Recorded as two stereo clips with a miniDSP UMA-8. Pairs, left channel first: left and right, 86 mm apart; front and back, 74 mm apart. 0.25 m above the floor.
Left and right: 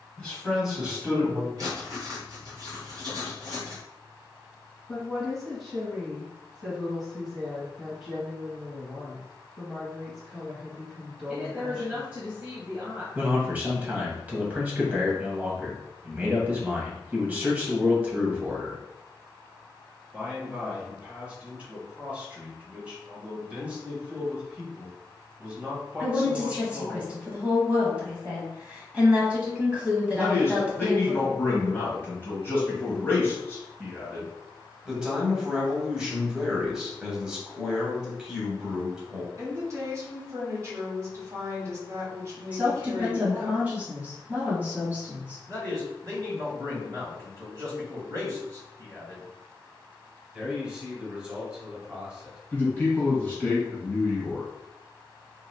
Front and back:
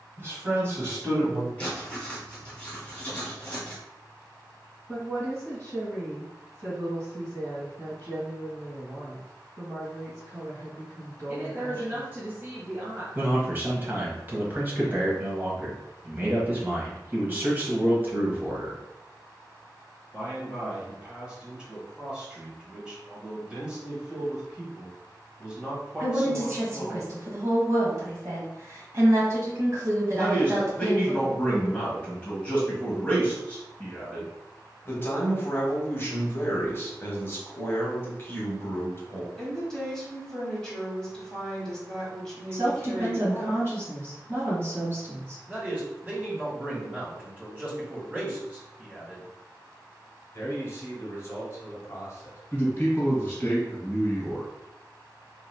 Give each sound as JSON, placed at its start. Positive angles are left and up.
{"t": 0.2, "sound": "a man speaking", "azimuth_deg": 150, "distance_m": 1.7}
{"t": 1.6, "sound": "writing", "azimuth_deg": -70, "distance_m": 1.5}
{"t": 4.9, "sound": "a woman speaking", "azimuth_deg": 180, "distance_m": 2.0}
{"t": 11.3, "sound": "a woman speaking", "azimuth_deg": -150, "distance_m": 1.1}
{"t": 13.2, "sound": "a man speaking", "azimuth_deg": -145, "distance_m": 1.1}
{"t": 20.1, "sound": "a man speaking", "azimuth_deg": -125, "distance_m": 1.1}
{"t": 26.0, "sound": "a woman speaking", "azimuth_deg": -160, "distance_m": 1.2}
{"t": 30.1, "sound": "a man speaking", "azimuth_deg": 60, "distance_m": 1.4}
{"t": 34.9, "sound": "a man speaking", "azimuth_deg": -15, "distance_m": 1.1}
{"t": 39.4, "sound": "a woman speaking", "azimuth_deg": -75, "distance_m": 1.4}
{"t": 42.5, "sound": "a woman speaking", "azimuth_deg": -150, "distance_m": 1.8}
{"t": 45.5, "sound": "a man speaking", "azimuth_deg": -125, "distance_m": 2.0}
{"t": 50.3, "sound": "a man speaking", "azimuth_deg": -20, "distance_m": 1.4}
{"t": 52.5, "sound": "a man speaking", "azimuth_deg": 30, "distance_m": 1.5}